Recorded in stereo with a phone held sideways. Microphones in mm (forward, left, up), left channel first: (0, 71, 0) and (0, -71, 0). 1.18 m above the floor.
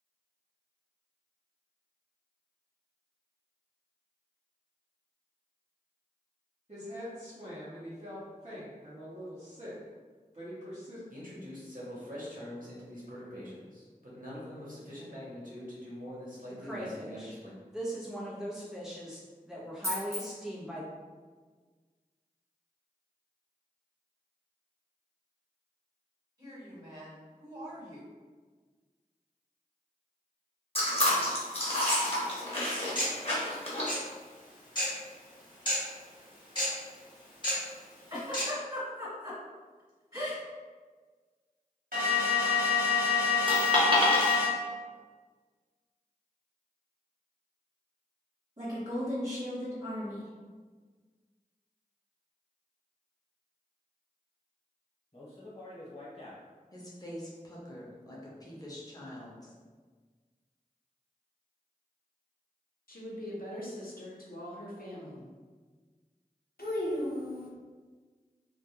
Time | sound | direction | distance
6.7 | a woman speaking | 50° right (ahead or behind) | 0.7 m
11.1 | a man speaking | 65° right (ahead or behind) | 0.9 m
16.5 | a woman speaking | 5° right (ahead or behind) | 0.7 m
19.8 | a dropped coin | 20° right (ahead or behind) | 0.6 m
26.4 | a woman speaking | 25° right (ahead or behind) | 1.4 m
30.8 | chewing | 40° left (ahead or behind) | 0.8 m
33.0 | ticking | 30° left (ahead or behind) | 1.2 m
38.1 | a giggle | 25° right (ahead or behind) | 1.8 m
41.9 | an alarm | 70° right (ahead or behind) | 1.0 m
43.5 | a dropped coin | 35° right (ahead or behind) | 0.6 m
48.6 | a woman speaking | 50° right (ahead or behind) | 1.1 m
55.1 | a man speaking | 40° left (ahead or behind) | 0.9 m
56.7 | a woman speaking | 25° left (ahead or behind) | 0.5 m
62.9 | a woman speaking | 75° left (ahead or behind) | 0.7 m
66.6 | a child speaking | 85° left | 0.8 m